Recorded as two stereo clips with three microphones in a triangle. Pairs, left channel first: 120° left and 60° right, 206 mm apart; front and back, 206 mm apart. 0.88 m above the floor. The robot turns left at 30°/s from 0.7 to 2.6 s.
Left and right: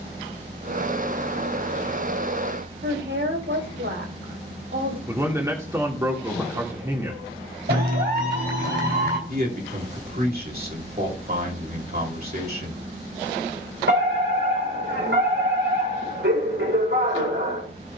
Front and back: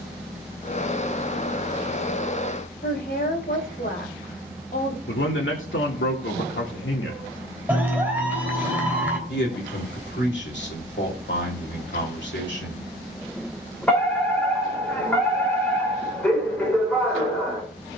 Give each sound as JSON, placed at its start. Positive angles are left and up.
{"t": 2.8, "sound": "a woman speaking", "azimuth_deg": -40, "distance_m": 4.5}
{"t": 5.1, "sound": "a man speaking", "azimuth_deg": 15, "distance_m": 1.8}
{"t": 7.7, "sound": "a clap", "azimuth_deg": -100, "distance_m": 3.0}
{"t": 9.3, "sound": "a man speaking", "azimuth_deg": -20, "distance_m": 2.5}
{"t": 13.9, "sound": "a fire alarm", "azimuth_deg": -85, "distance_m": 5.0}